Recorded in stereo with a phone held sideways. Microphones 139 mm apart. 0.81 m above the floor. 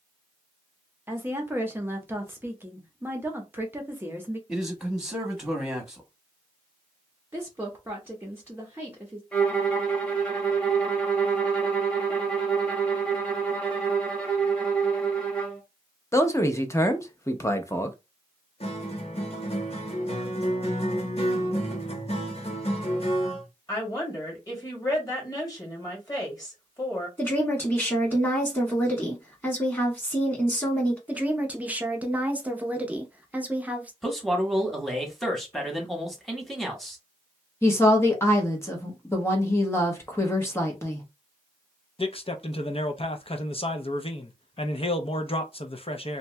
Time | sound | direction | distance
1.1 | a woman speaking | 15° right (ahead or behind) | 0.9 m
4.5 | a man speaking | 5° right (ahead or behind) | 0.9 m
7.3 | a woman speaking | 15° right (ahead or behind) | 0.8 m
9.3 | a violin | 5° left (ahead or behind) | 0.7 m
16.1 | a man speaking | 20° left (ahead or behind) | 0.5 m
18.6 | a guitar | 45° left (ahead or behind) | 0.7 m
23.7 | a woman speaking | 25° left (ahead or behind) | 1.8 m
27.2 | a woman speaking | 15° left (ahead or behind) | 1.5 m
31.1 | a woman speaking | 10° right (ahead or behind) | 0.6 m
34.0 | a man speaking | centre (ahead or behind) | 1.0 m
37.6 | a woman speaking | 20° left (ahead or behind) | 0.9 m
42.0 | a man speaking | 45° left (ahead or behind) | 0.5 m